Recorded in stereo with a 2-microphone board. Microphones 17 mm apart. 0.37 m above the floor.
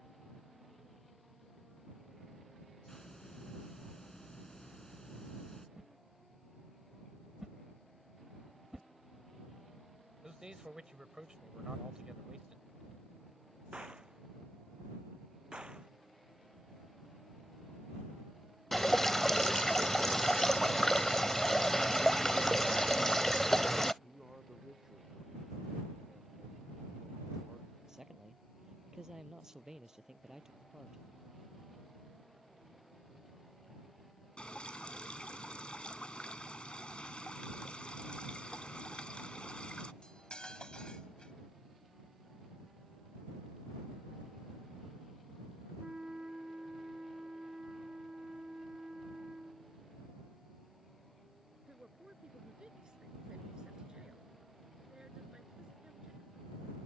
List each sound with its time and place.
2.9 s a hiss: 30° left (ahead or behind)
5.8 s a whoosh: 30° right (ahead or behind)
10.2 s a man speaking: 50° right (ahead or behind)
13.7 s a gunshot: 65° right (ahead or behind)
18.7 s dripping: 20° left (ahead or behind)
24.0 s a man speaking: 25° right (ahead or behind)
27.9 s a man speaking: 30° right (ahead or behind)
34.4 s dripping: 75° left (ahead or behind)
40.0 s cutlery clinking: 65° left (ahead or behind)
45.8 s a flute: 55° right (ahead or behind)
51.7 s a woman speaking: 55° right (ahead or behind)